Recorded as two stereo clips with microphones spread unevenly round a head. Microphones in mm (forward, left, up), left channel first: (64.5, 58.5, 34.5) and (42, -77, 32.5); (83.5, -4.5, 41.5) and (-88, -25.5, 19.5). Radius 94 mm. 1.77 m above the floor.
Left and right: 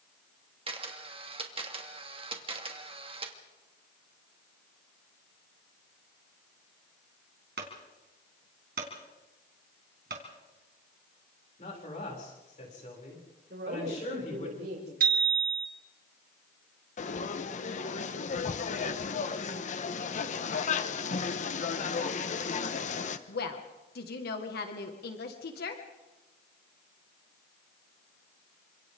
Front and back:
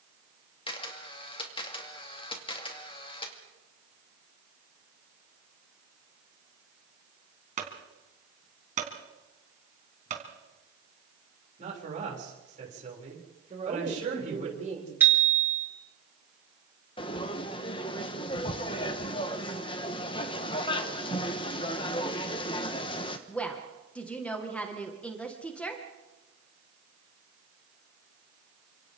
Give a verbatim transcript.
Not for us, said Sylvie, but I'm sure he would. Me. Well, did you know we have a new English teacher?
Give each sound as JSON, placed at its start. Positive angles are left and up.
{"t": 0.7, "sound": "a camera shutter", "azimuth_deg": -50, "distance_m": 2.5}
{"t": 7.6, "sound": "a clunk", "azimuth_deg": -125, "distance_m": 3.5}
{"t": 11.6, "sound": "a man speaking", "azimuth_deg": 135, "distance_m": 7.5}
{"t": 13.5, "sound": "a woman speaking", "azimuth_deg": -115, "distance_m": 6.0}
{"t": 15.0, "sound": "a bicycle bell", "azimuth_deg": -90, "distance_m": 3.5}
{"t": 17.0, "sound": "frying", "azimuth_deg": 60, "distance_m": 1.1}
{"t": 23.3, "sound": "a woman speaking", "azimuth_deg": 90, "distance_m": 2.0}